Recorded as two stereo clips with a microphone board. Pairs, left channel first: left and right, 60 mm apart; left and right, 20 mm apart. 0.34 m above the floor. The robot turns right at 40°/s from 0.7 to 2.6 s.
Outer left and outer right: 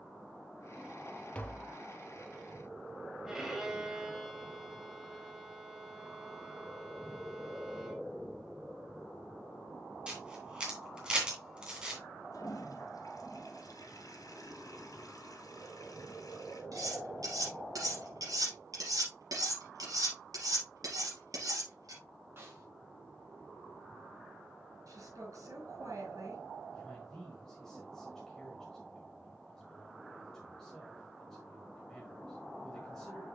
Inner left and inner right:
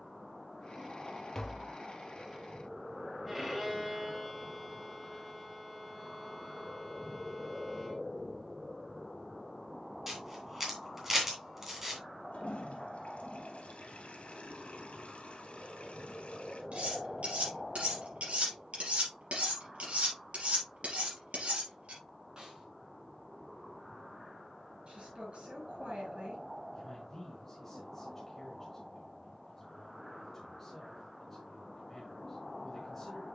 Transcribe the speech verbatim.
Spoke so quietly. Behind these he sent such carriages of government as belonging to himself and to the other commanders, whom they considered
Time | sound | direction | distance
1.4 | tapping | 20° left (ahead or behind) | 0.8 m
3.2 | a violin | 5° right (ahead or behind) | 1.7 m
10.1 | a camera shutter | 15° right (ahead or behind) | 2.5 m
12.3 | a toilet flushing | 80° left | 1.7 m
16.7 | cutlery clinking | 85° right | 4 m
22.4 | a snare drum | 40° right (ahead or behind) | 4.5 m
24.9 | a woman speaking | 65° right (ahead or behind) | 5 m
26.7 | a man speaking | 10° left (ahead or behind) | 1.6 m